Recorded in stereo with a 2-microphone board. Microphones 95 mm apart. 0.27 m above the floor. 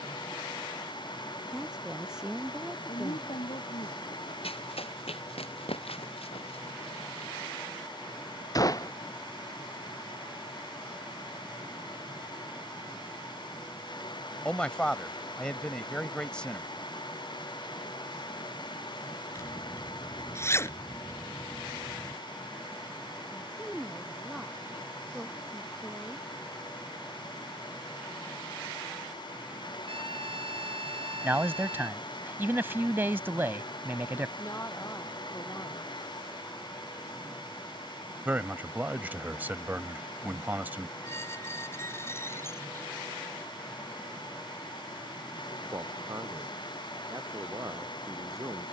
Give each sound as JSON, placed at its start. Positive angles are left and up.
{"t": 1.5, "sound": "a woman speaking", "side_deg": -10}
{"t": 2.9, "sound": "a woman speaking", "side_deg": 75}
{"t": 4.4, "sound": "running footsteps", "side_deg": 80}
{"t": 8.6, "sound": "a gunshot", "side_deg": 40}
{"t": 14.4, "sound": "a man speaking", "side_deg": 10}
{"t": 19.4, "sound": "a zipper", "side_deg": 25}
{"t": 23.3, "sound": "a woman speaking", "side_deg": -5}
{"t": 29.9, "sound": "a trumpet", "side_deg": -65}
{"t": 31.2, "sound": "a man speaking", "side_deg": -20}
{"t": 34.4, "sound": "a woman speaking", "side_deg": 25}
{"t": 38.2, "sound": "a man speaking", "side_deg": -20}
{"t": 41.0, "sound": "a squeak", "side_deg": 25}
{"t": 45.7, "sound": "a man speaking", "side_deg": -35}